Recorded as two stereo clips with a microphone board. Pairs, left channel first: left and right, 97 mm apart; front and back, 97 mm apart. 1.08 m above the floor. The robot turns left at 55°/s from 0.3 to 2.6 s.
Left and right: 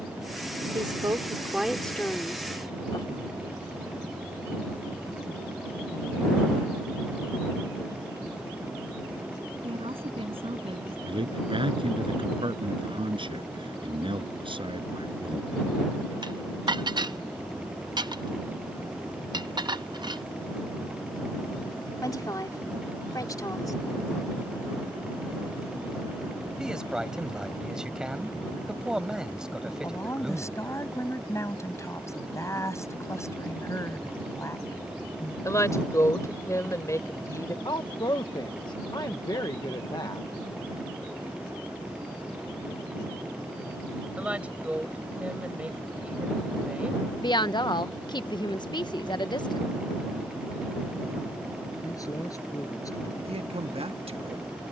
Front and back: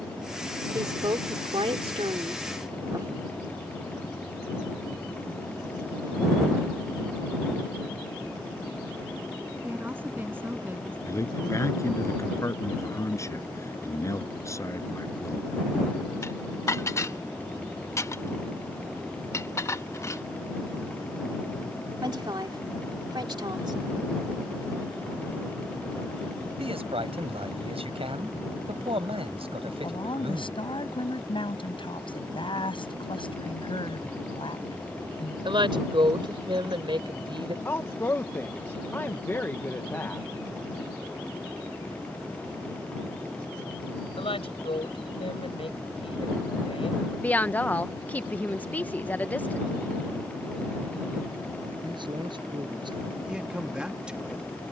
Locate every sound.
0.7 s a woman speaking: 125° right; by 3.1 s 130° left
9.6 s a woman speaking: 110° right
11.1 s a man speaking: 60° right
16.2 s dishes clattering: 55° right
22.0 s a woman speaking: 140° left
26.6 s a man speaking: 175° right
29.8 s a woman speaking: 30° left
35.5 s a woman speaking: 145° left
37.6 s a woman speaking: 60° left
44.2 s a woman speaking: 15° right
47.2 s a woman speaking: 70° left
51.8 s a man speaking: 145° left
53.2 s a man speaking: 100° right